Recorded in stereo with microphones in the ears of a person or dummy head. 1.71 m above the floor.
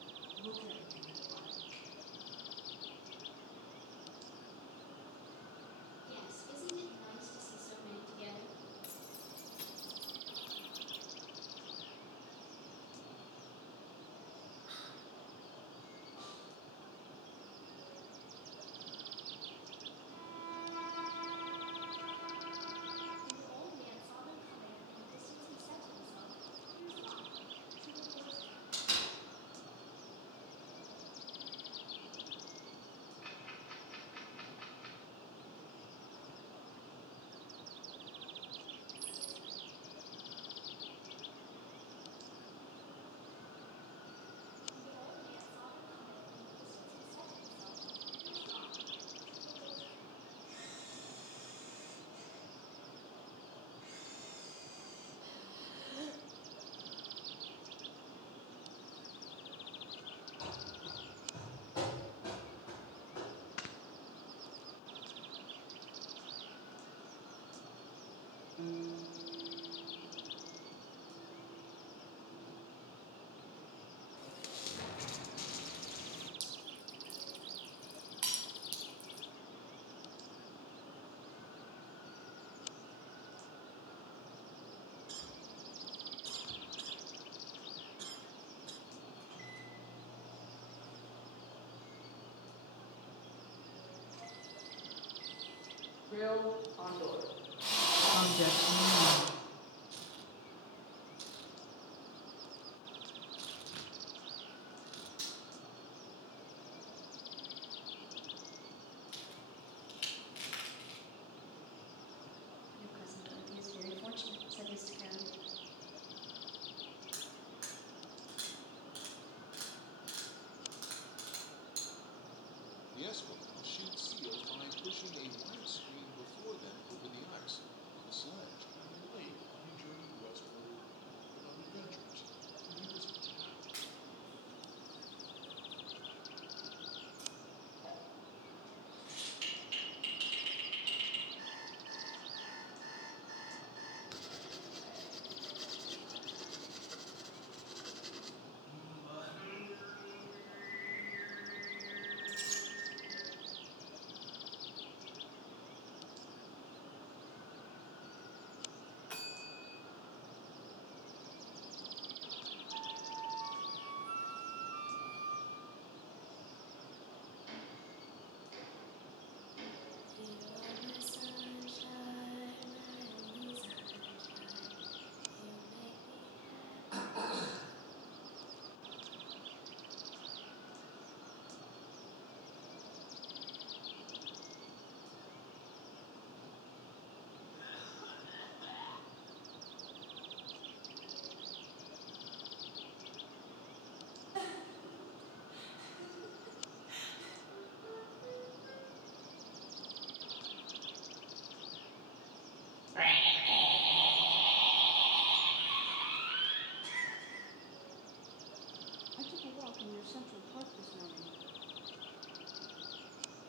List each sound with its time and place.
0.3 s a woman speaking: 75° right (ahead or behind), 1.7 m
1.7 s a finger snap: 30° right (ahead or behind), 3.5 m
6.0 s a woman speaking: 40° left (ahead or behind), 2.5 m
8.8 s keys jangling: 45° left (ahead or behind), 0.9 m
14.7 s whispering: 65° right (ahead or behind), 0.9 m
16.2 s a snare drum: 30° left (ahead or behind), 3.5 m
20.1 s a violin: 50° right (ahead or behind), 4 m
23.3 s a woman speaking: 60° right (ahead or behind), 1.3 m
28.7 s a door slam: 40° right (ahead or behind), 2.5 m
33.2 s ticking: 5° left (ahead or behind), 1.5 m
39.0 s keys jangling: 45° right (ahead or behind), 0.8 m
44.7 s a woman speaking: 25° right (ahead or behind), 2.5 m
50.5 s a camera shutter: 45° right (ahead or behind), 3.5 m
55.2 s breathing: 15° right (ahead or behind), 0.7 m
60.4 s running footsteps: 25° left (ahead or behind), 2.5 m; by 63.3 s 20° left (ahead or behind), 5 m
63.6 s snoring: 60° left (ahead or behind), 0.5 m
68.6 s a piano: 35° right (ahead or behind), 0.7 m
74.2 s an explosion: 50° left (ahead or behind), 0.9 m
76.4 s dripping: 45° right (ahead or behind), 0.8 m
78.2 s breaking glass: 40° right (ahead or behind), 1.0 m
85.1 s a cough: 60° right (ahead or behind), 0.9 m
89.2 s a microwave: 45° right (ahead or behind), 1.6 m
96.1 s a drill: 5° left (ahead or behind), 2.0 m
98.1 s a woman speaking: 65° left (ahead or behind), 1.0 m
99.9 s tearing paper: 55° right (ahead or behind), 0.6 m
105.2 s breaking glass: 70° right (ahead or behind), 3.5 m
109.1 s a crack: 50° left (ahead or behind), 1.7 m
112.8 s a woman speaking: centre (ahead or behind), 2.5 m
117.1 s cutlery clinking: 60° right (ahead or behind), 1.7 m
122.9 s a man speaking: 25° left (ahead or behind), 0.9 m
128.8 s a man speaking: 50° left (ahead or behind), 1.1 m
133.7 s a pop: 15° right (ahead or behind), 4.5 m
137.8 s crumpling: 5° right (ahead or behind), 3.5 m
139.4 s a clap: 75° right (ahead or behind), 2.5 m
141.4 s an alarm clock: 30° right (ahead or behind), 4.5 m
144.1 s writing: centre (ahead or behind), 0.7 m
148.6 s singing: centre (ahead or behind), 5 m
152.3 s a clink: 60° right (ahead or behind), 3.5 m
159.1 s a bell: 10° left (ahead or behind), 0.7 m
162.7 s a flute: 35° right (ahead or behind), 0.8 m
167.5 s ticking: 60° right (ahead or behind), 1.2 m
169.9 s singing: 65° right (ahead or behind), 2.5 m
176.9 s throat clearing: 25° right (ahead or behind), 1.9 m
187.5 s a cough: 20° left (ahead or behind), 1.0 m
194.3 s a giggle: 75° right (ahead or behind), 2.5 m
197.5 s a flute: 50° left (ahead or behind), 3 m
202.9 s a scream: 10° right (ahead or behind), 0.6 m
209.2 s a woman speaking: 15° right (ahead or behind), 0.7 m